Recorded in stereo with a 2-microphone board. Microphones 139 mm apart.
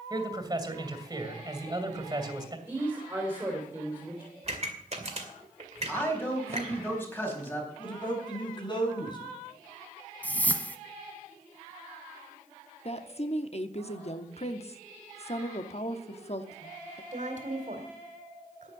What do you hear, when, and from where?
0.1 s a man speaking: 25° right (ahead or behind), 2.5 m
2.7 s a man speaking: 15° right (ahead or behind), 3 m
4.4 s a pop: 45° right (ahead or behind), 2 m
5.9 s a man speaking: 15° left (ahead or behind), 4.5 m
7.8 s a man speaking: 30° left (ahead or behind), 4 m
10.2 s a whoosh: 10° left (ahead or behind), 1.1 m
12.8 s a woman speaking: 45° left (ahead or behind), 1.0 m
17.1 s a woman speaking: 55° right (ahead or behind), 2 m